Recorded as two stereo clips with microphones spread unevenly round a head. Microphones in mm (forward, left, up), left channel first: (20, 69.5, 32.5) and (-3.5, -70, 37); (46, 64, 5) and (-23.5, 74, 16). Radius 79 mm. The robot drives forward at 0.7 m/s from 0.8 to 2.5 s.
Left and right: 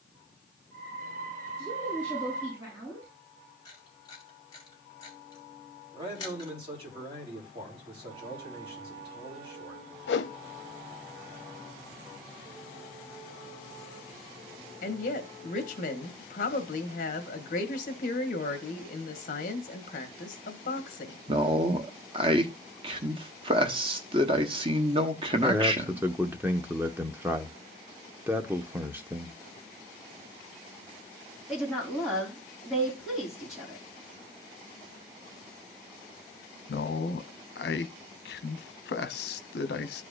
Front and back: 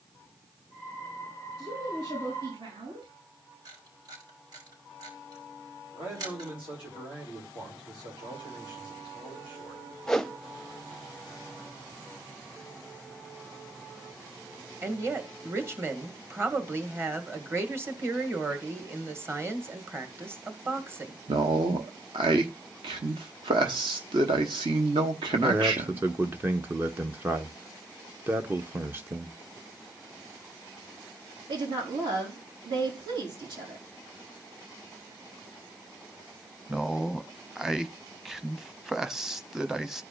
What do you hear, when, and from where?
1.6 s a woman speaking: 170° right, 6.5 m
3.6 s a camera shutter: 145° left, 3 m
5.9 s a man speaking: 155° right, 3.5 m
10.1 s a whoosh: 80° left, 0.5 m
14.8 s a woman speaking: 120° left, 1.9 m
21.3 s a man speaking: 155° right, 1.0 m
25.4 s a man speaking: 165° right, 0.7 m
31.5 s a woman speaking: 175° left, 4 m
36.7 s a man speaking: 90° left, 0.8 m